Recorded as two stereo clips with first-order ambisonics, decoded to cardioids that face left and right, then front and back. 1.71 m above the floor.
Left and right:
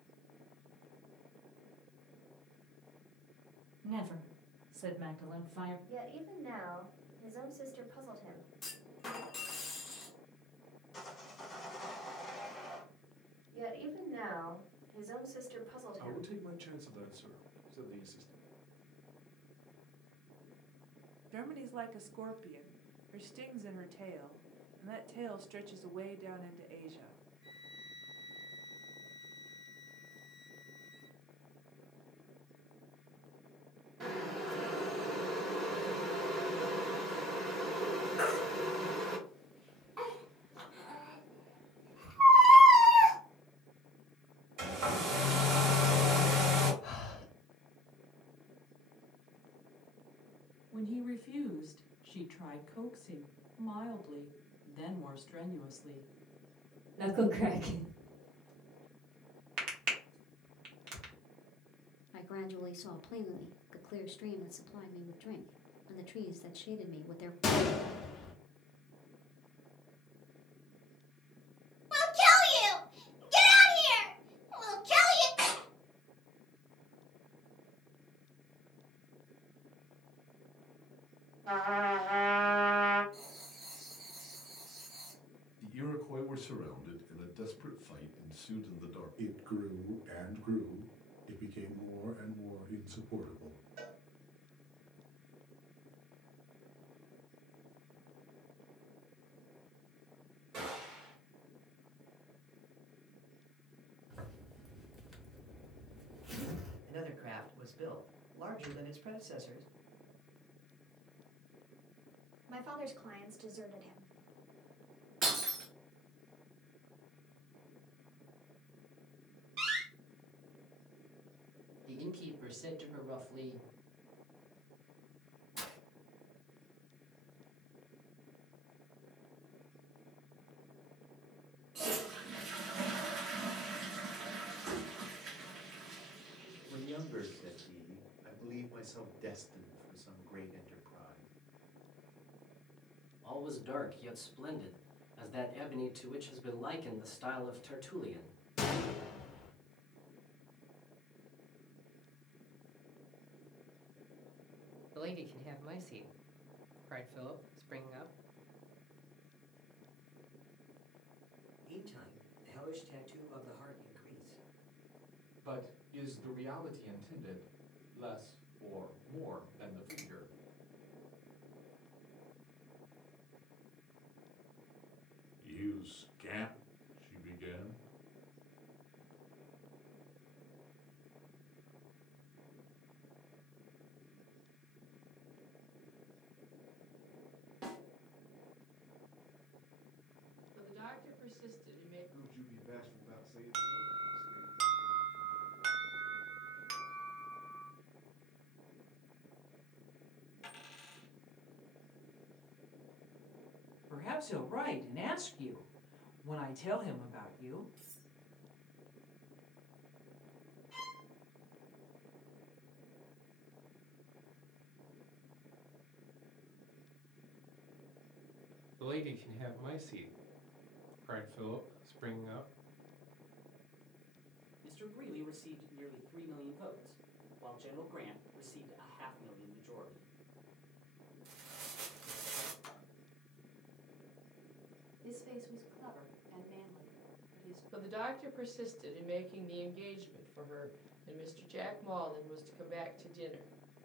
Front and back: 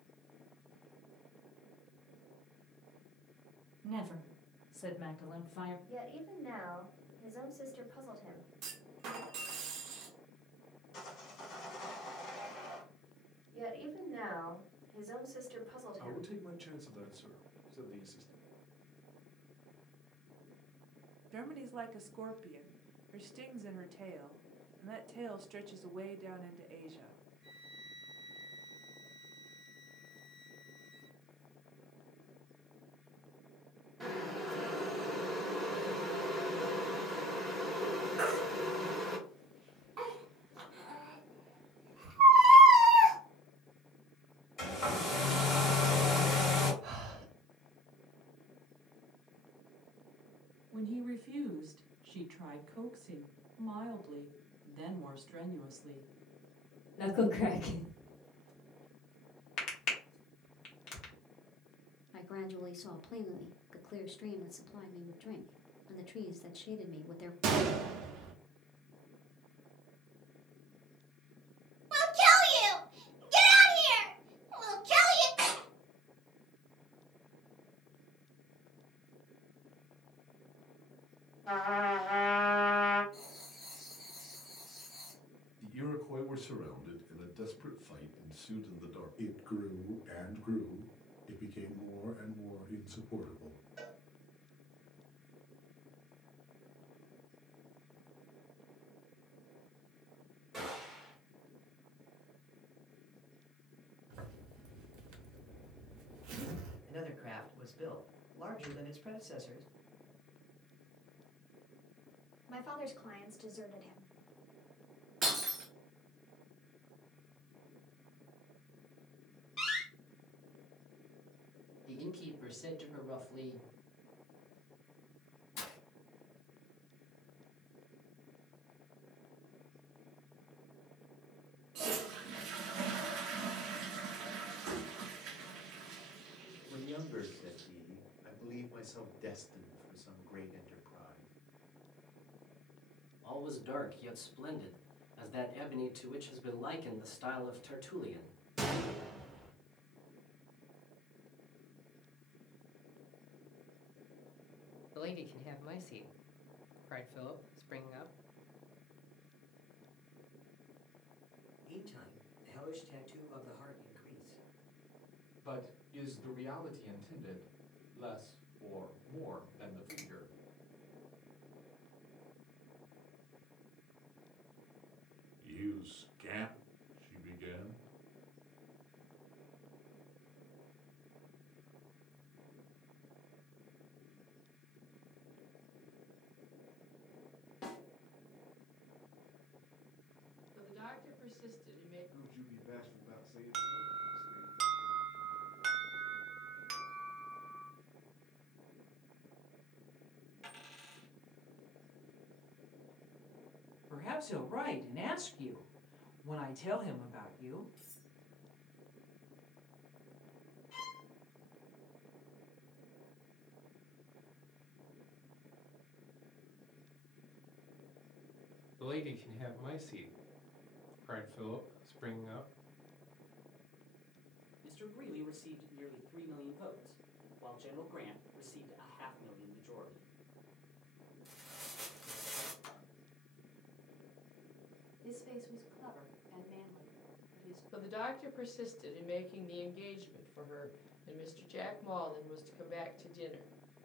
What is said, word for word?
Never, said Magdalene, fire. Yet even now, his own sister puzzled him. Yet even now, his own sister puzzled him. I will take my chance of that, sir, said the assistant. Dermody's like a scorpion. Her sting's in her tail, and that tail stretches away down into Asia. When he refused, she tried coaxing, mildly, then more strenuously. Knuckle cracking. I gradually saw plainly the clear stream that supplied me with drink, and the trees that shaded me with their... We'll kill you! Get out here! We'll kill you! The Iroquois were surrounded, and a desperate fight ensued in the dark. It grew and grew. It became more and more insupportable. Another craft was built, larger than its predecessors. My father's clients deserted him. The innkeeper said to her roughly, when younger, said he, I believed myself destined for some great enterprise. All was dark yet splendid, as that ebony to which has been likened the style of Tertullian. The lady can have my seat, cried Philip, springing up. Meantime, the hellish tattoo of the heart increased. But is the reality intended less or more than the figure? You scamp, she began. But the doctor persisted in making... Don't you be bashful about saying so? Perhaps he'll write and ask you when I tell him about you. The lady can have my seat, cried Philip, springing up. Mister Greeley received nearly three million votes, while General Grant received a half million majority. His face was clever and manly, but his... But the doctor persisted in making the engagement for her, and Mister Jack Malden was to come back to dinner.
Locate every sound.
3.8 s a woman speaking: 135° right, 0.9 m; by 5.8 s 30° right, 1.2 m
5.8 s a woman speaking: 70° right, 1.7 m
8.6 s a clunk: 165° left, 0.8 m
10.9 s sawing: 25° left, 1.5 m
13.5 s a woman speaking: 120° right, 1.6 m
16.0 s a man speaking: 100° right, 0.9 m
21.3 s a woman speaking: 125° right, 0.5 m
27.4 s a flute: 150° left, 0.8 m
34.0 s boiling: 105° right, 1.6 m
38.2 s a baby crying: 150° right, 1.7 m
44.6 s a hair dryer: 65° right, 2 m
46.8 s breathing: 140° left, 0.8 m
50.7 s a woman speaking: 135° left, 1.0 m
57.0 s a crack: 50° right, 1.1 m
62.1 s a woman speaking: 60° left, 0.5 m
67.4 s a gunshot: 150° left, 0.6 m
71.9 s a shout: 170° left, 0.8 m
75.4 s tearing paper: 160° right, 1.2 m
81.5 s a trumpet: 80° right, 1.8 m
83.1 s writing: 65° right, 1.3 m
85.6 s a man speaking: 70° left, 0.9 m
89.2 s a man speaking: 65° right, 1.1 m
93.8 s a cowbell: 95° right, 1.5 m
100.5 s a gunshot: 110° right, 1.9 m
104.1 s a zipper: 165° right, 0.8 m
106.9 s a man speaking: 90° right, 1.2 m
108.6 s snoring: 5° right, 1.8 m
112.5 s a woman speaking: 65° right, 1.2 m
115.2 s breaking glass: 130° right, 2 m
119.6 s a door slam: 70° right, 1.9 m
121.9 s a woman speaking: 75° right, 1.9 m
125.6 s breaking glass: 15° right, 1.6 m
131.8 s a toilet flushing: 145° right, 0.6 m
136.7 s a man speaking: 45° right, 1.5 m
143.2 s a man speaking: 20° left, 1.2 m
148.6 s a gunshot: 110° left, 0.7 m
154.9 s a man speaking: 25° right, 0.5 m
161.7 s a man speaking: 50° right, 2.0 m
165.4 s a man speaking: 55° right, 1.7 m
169.9 s a finger snap: 25° right, 1.3 m
175.4 s a man speaking: 160° left, 0.9 m
187.6 s a snare drum: 50° right, 1.7 m
190.6 s a woman speaking: 85° right, 1.3 m
192.1 s a man speaking: 20° right, 0.9 m
193.5 s an alarm: 130° right, 0.7 m
200.4 s a dropped coin: 100° left, 1.2 m
203.9 s a woman speaking: 45° left, 0.6 m
207.8 s cutlery clinking: 75° right, 1.4 m
210.7 s a violin: 10° right, 1.1 m
218.8 s a man speaking: 75° right, 0.9 m
224.6 s a man speaking: 50° right, 1.5 m
231.2 s tearing paper: 95° right, 0.7 m
232.6 s a splash: 35° left, 0.5 m
235.0 s a woman speaking: 80° right, 1.3 m
237.7 s a woman speaking: 40° right, 0.8 m